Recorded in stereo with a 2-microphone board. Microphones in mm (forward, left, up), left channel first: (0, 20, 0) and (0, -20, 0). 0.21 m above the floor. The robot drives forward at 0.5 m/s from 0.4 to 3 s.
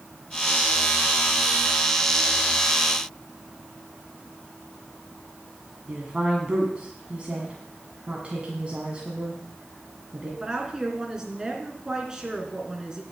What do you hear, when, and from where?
5.9 s a woman speaking: 30° right (ahead or behind), 1.8 m
10.4 s a woman speaking: 15° right (ahead or behind), 2.5 m